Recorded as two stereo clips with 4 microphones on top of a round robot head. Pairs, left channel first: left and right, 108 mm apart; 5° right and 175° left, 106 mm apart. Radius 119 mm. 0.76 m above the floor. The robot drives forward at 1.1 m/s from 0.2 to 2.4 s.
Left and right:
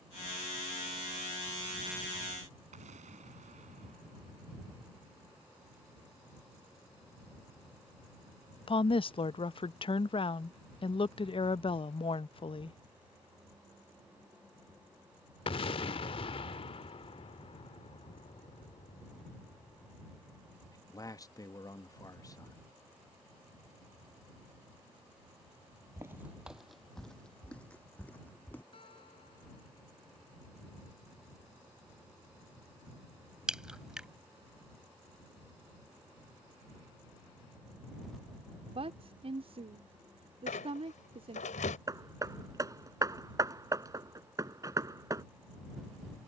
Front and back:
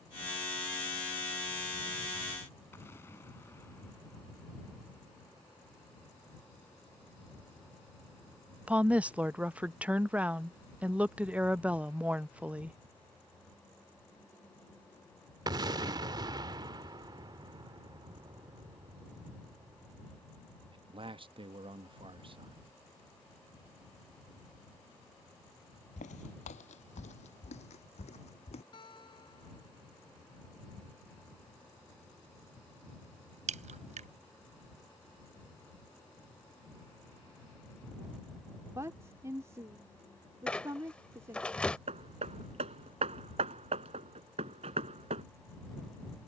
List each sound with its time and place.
2.7 s an explosion: 80° right
8.7 s a woman speaking: 100° left
15.5 s an explosion: 125° left
20.7 s a man speaking: 145° left
26.0 s footsteps: 20° right; by 28.6 s 15° left
28.7 s a guitar: 40° left
33.5 s a crack: 175° right
38.7 s a woman speaking: 120° right
40.5 s a squeak: 75° left
41.9 s hammering: 150° right